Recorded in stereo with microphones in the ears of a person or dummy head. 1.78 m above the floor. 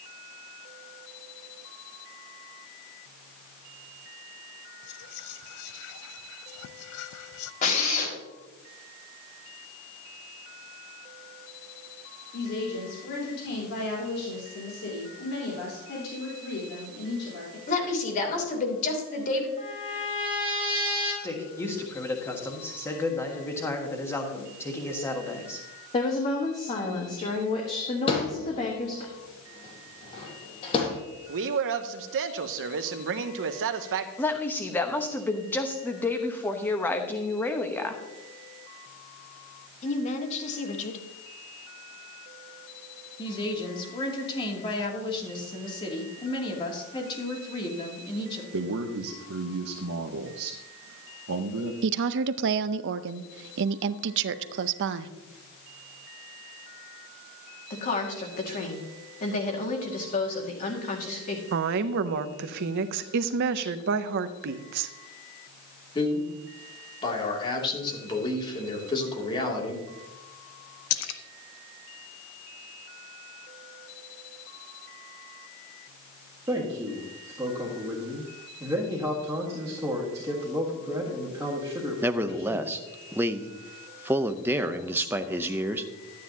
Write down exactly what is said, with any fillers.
These agents were entertained by abolitionists in the city, and many of us had two or three of them in each of our kitchens. Let me see, that must have been just the day. Dick, used to primitive customs, said goodnight and retired within his alcove, taking his saddlebags. There was a moment's silence, during which the noise of the banker's... We were of substantial service in bringing to a satisfactory... Let me see, that must have been just the day before he arrived in Euralia. Can you manage to see Richard? These agents were entertained by abolitionists in the city, and many of us had two or three of them in each of them. They were his earliest models. On the... He taught her to play on the organ in the empty church close by. The car struck the train, and they had only to dispose of the unconscious figure. Time, remarked the Phoenix, is measured by heartbeats. Who, by our absence of belief in their physical reality, Thank you, spoke Uncle Wiggily, and then he hopped on to the store to get the loaf of bread and the pound of sugar. Nevertheless, Lee, full of daring despite his years,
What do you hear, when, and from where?
4.8 s whispering: 65° left (ahead or behind), 0.6 m
7.6 s a drill: 45° left (ahead or behind), 4.5 m
12.3 s a woman speaking: 65° left (ahead or behind), 4 m
17.7 s a woman speaking: 45° left (ahead or behind), 3 m
19.6 s a trumpet: 15° right (ahead or behind), 4 m
21.2 s a man speaking: 15° left (ahead or behind), 1.6 m
25.9 s a woman speaking: 30° left (ahead or behind), 1.5 m
28.1 s a thud: 35° left (ahead or behind), 3.5 m
31.3 s a man speaking: 65° right (ahead or behind), 0.9 m
34.2 s a woman speaking: 10° left (ahead or behind), 1.1 m
39.8 s a woman speaking: 40° left (ahead or behind), 1.4 m
43.2 s a woman speaking: 25° left (ahead or behind), 2.5 m
48.5 s a man speaking: 55° right (ahead or behind), 0.8 m
51.8 s a woman speaking: 70° right (ahead or behind), 0.6 m
57.7 s a woman speaking: 40° left (ahead or behind), 2 m
61.5 s a woman speaking: 50° right (ahead or behind), 0.7 m
66.0 s a man speaking: 25° left (ahead or behind), 2.5 m
70.9 s a splash: 70° left (ahead or behind), 0.8 m
76.5 s a man speaking: 10° right (ahead or behind), 1.7 m
82.0 s a man speaking: 10° right (ahead or behind), 0.7 m